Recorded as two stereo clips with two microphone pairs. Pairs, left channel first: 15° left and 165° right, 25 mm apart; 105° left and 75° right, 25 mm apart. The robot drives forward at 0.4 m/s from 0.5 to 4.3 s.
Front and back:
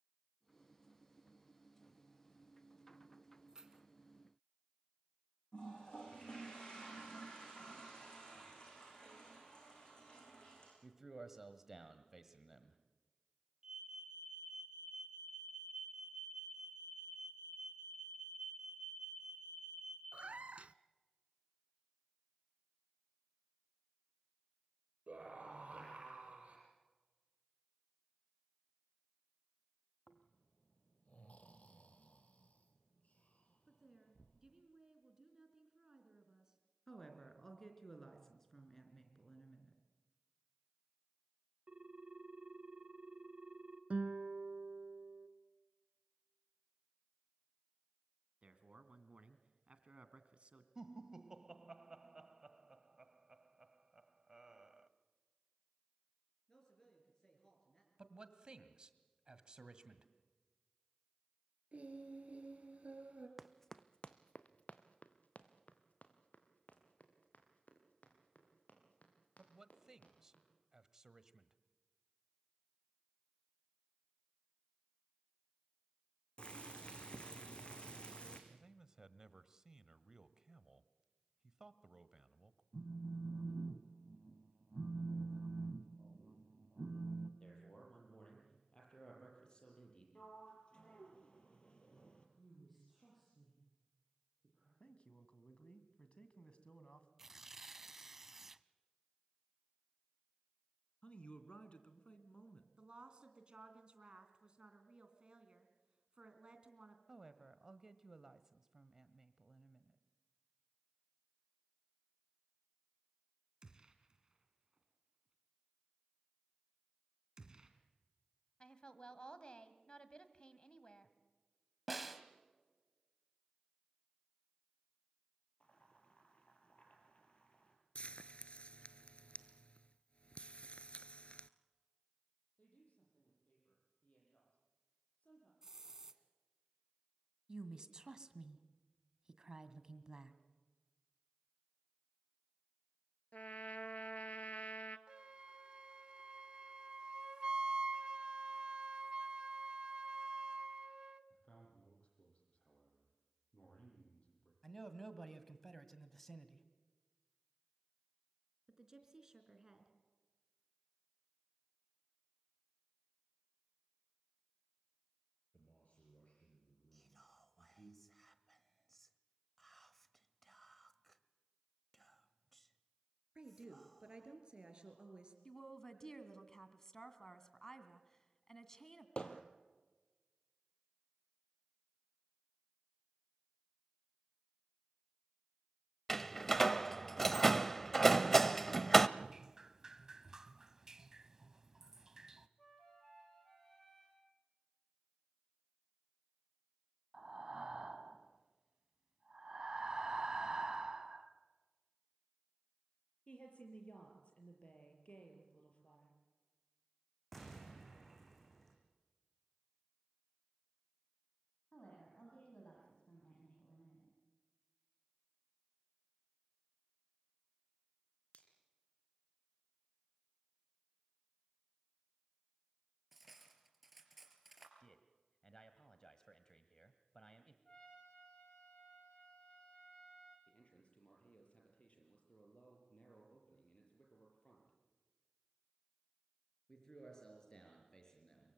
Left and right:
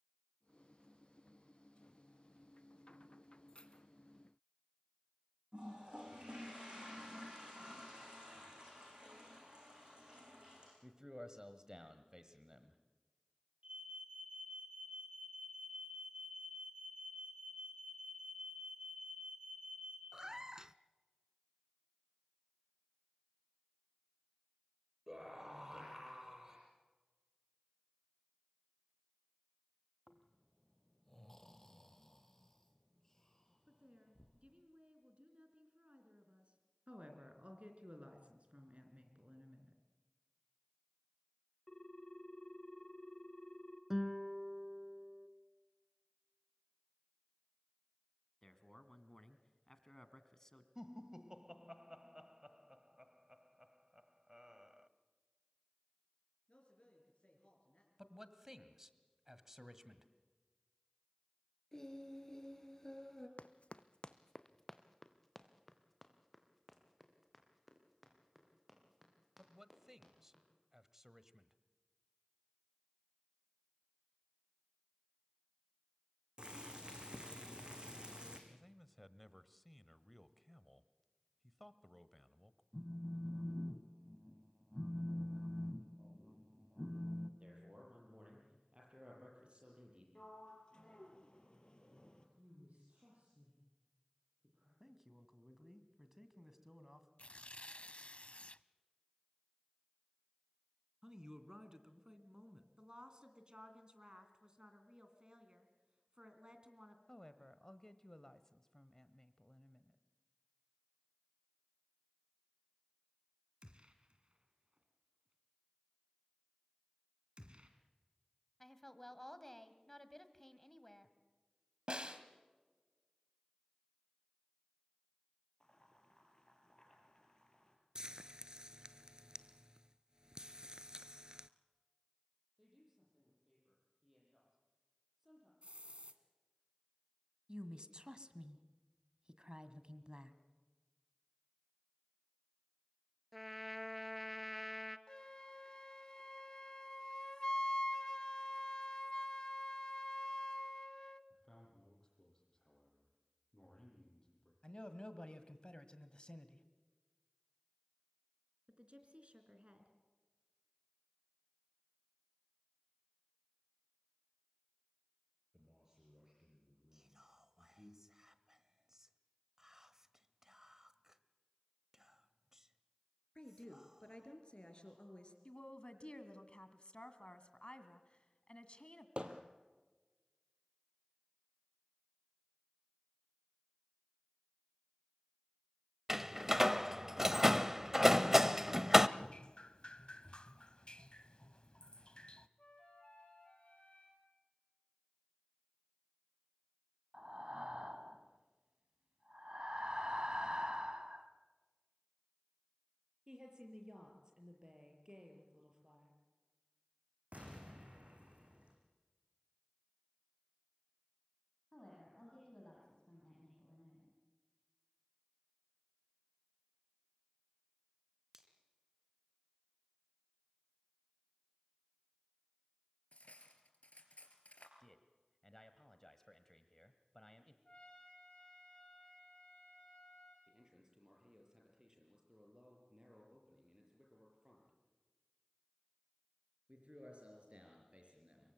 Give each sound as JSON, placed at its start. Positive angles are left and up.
{"t": 3.5, "sound": "keys jangling", "azimuth_deg": 135, "distance_m": 1.8}
{"t": 5.5, "sound": "a toilet flushing", "azimuth_deg": -30, "distance_m": 9.0}
{"t": 10.8, "sound": "a man speaking", "azimuth_deg": -100, "distance_m": 1.3}
{"t": 13.6, "sound": "an alarm", "azimuth_deg": -100, "distance_m": 5.5}
{"t": 20.1, "sound": "a cat meowing", "azimuth_deg": -140, "distance_m": 0.6}
{"t": 25.1, "sound": "a scream", "azimuth_deg": -145, "distance_m": 7.0}
{"t": 30.1, "sound": "snoring", "azimuth_deg": 35, "distance_m": 2.0}
{"t": 33.7, "sound": "a woman speaking", "azimuth_deg": -100, "distance_m": 3.0}
{"t": 36.9, "sound": "a woman speaking", "azimuth_deg": -60, "distance_m": 4.0}
{"t": 41.7, "sound": "a ringtone", "azimuth_deg": 165, "distance_m": 0.9}
{"t": 43.9, "sound": "a guitar", "azimuth_deg": -150, "distance_m": 1.2}
{"t": 48.4, "sound": "a man speaking", "azimuth_deg": 170, "distance_m": 1.9}
{"t": 50.8, "sound": "laughter", "azimuth_deg": -115, "distance_m": 1.4}
{"t": 56.5, "sound": "a man speaking", "azimuth_deg": 75, "distance_m": 5.5}
{"t": 58.0, "sound": "a man speaking", "azimuth_deg": -135, "distance_m": 1.9}
{"t": 61.7, "sound": "singing", "azimuth_deg": 175, "distance_m": 3.5}
{"t": 63.4, "sound": "running footsteps", "azimuth_deg": 110, "distance_m": 0.9}
{"t": 69.4, "sound": "a man speaking", "azimuth_deg": -125, "distance_m": 1.2}
{"t": 76.4, "sound": "boiling", "azimuth_deg": -25, "distance_m": 3.0}
{"t": 78.5, "sound": "a man speaking", "azimuth_deg": -170, "distance_m": 1.1}
{"t": 82.7, "sound": "a phone buzzing", "azimuth_deg": -155, "distance_m": 1.9}
{"t": 87.4, "sound": "a man speaking", "azimuth_deg": -35, "distance_m": 9.0}
{"t": 90.2, "sound": "a sliding door", "azimuth_deg": 60, "distance_m": 4.0}
{"t": 92.4, "sound": "a woman speaking", "azimuth_deg": -70, "distance_m": 8.5}
{"t": 94.8, "sound": "a man speaking", "azimuth_deg": 0, "distance_m": 2.0}
{"t": 97.2, "sound": "tearing paper", "azimuth_deg": 125, "distance_m": 0.6}
{"t": 101.0, "sound": "a man speaking", "azimuth_deg": -15, "distance_m": 2.5}
{"t": 102.8, "sound": "a woman speaking", "azimuth_deg": -120, "distance_m": 3.0}
{"t": 107.1, "sound": "a woman speaking", "azimuth_deg": 145, "distance_m": 1.1}
{"t": 113.6, "sound": "a gunshot", "azimuth_deg": -110, "distance_m": 2.0}
{"t": 118.6, "sound": "a woman speaking", "azimuth_deg": 35, "distance_m": 1.8}
{"t": 121.9, "sound": "a snare drum", "azimuth_deg": -80, "distance_m": 1.9}
{"t": 125.6, "sound": "boiling", "azimuth_deg": 45, "distance_m": 6.0}
{"t": 128.0, "sound": "frying", "azimuth_deg": -20, "distance_m": 0.7}
{"t": 132.6, "sound": "a woman speaking", "azimuth_deg": 0, "distance_m": 10.0}
{"t": 135.6, "sound": "a hiss", "azimuth_deg": -100, "distance_m": 1.4}
{"t": 137.5, "sound": "a woman speaking", "azimuth_deg": -115, "distance_m": 1.7}
{"t": 143.3, "sound": "a trumpet", "azimuth_deg": 15, "distance_m": 0.9}
{"t": 145.1, "sound": "a flute", "azimuth_deg": 155, "distance_m": 1.0}
{"t": 151.3, "sound": "a man speaking", "azimuth_deg": 45, "distance_m": 9.0}
{"t": 154.6, "sound": "a man speaking", "azimuth_deg": 90, "distance_m": 1.6}
{"t": 158.7, "sound": "a woman speaking", "azimuth_deg": -100, "distance_m": 3.0}
{"t": 165.5, "sound": "a man speaking", "azimuth_deg": -5, "distance_m": 5.0}
{"t": 166.9, "sound": "whispering", "azimuth_deg": -55, "distance_m": 1.1}
{"t": 173.3, "sound": "a woman speaking", "azimuth_deg": 145, "distance_m": 4.0}
{"t": 175.4, "sound": "a woman speaking", "azimuth_deg": 80, "distance_m": 2.0}
{"t": 179.2, "sound": "hammering", "azimuth_deg": -30, "distance_m": 1.9}
{"t": 186.1, "sound": "a door slam", "azimuth_deg": -40, "distance_m": 0.6}
{"t": 189.2, "sound": "dripping", "azimuth_deg": 135, "distance_m": 0.8}
{"t": 192.6, "sound": "a flute", "azimuth_deg": 80, "distance_m": 6.5}
{"t": 197.1, "sound": "breathing", "azimuth_deg": -110, "distance_m": 1.7}
{"t": 203.3, "sound": "a woman speaking", "azimuth_deg": -20, "distance_m": 5.5}
{"t": 207.3, "sound": "an explosion", "azimuth_deg": -65, "distance_m": 5.0}
{"t": 211.7, "sound": "a woman speaking", "azimuth_deg": 55, "distance_m": 10.0}
{"t": 218.3, "sound": "a finger snap", "azimuth_deg": -5, "distance_m": 3.0}
{"t": 223.1, "sound": "cutlery clinking", "azimuth_deg": 110, "distance_m": 3.0}
{"t": 224.8, "sound": "a man speaking", "azimuth_deg": 50, "distance_m": 1.3}
{"t": 227.7, "sound": "a trumpet", "azimuth_deg": 55, "distance_m": 6.0}
{"t": 230.5, "sound": "a man speaking", "azimuth_deg": -15, "distance_m": 7.0}
{"t": 236.7, "sound": "a man speaking", "azimuth_deg": -45, "distance_m": 5.0}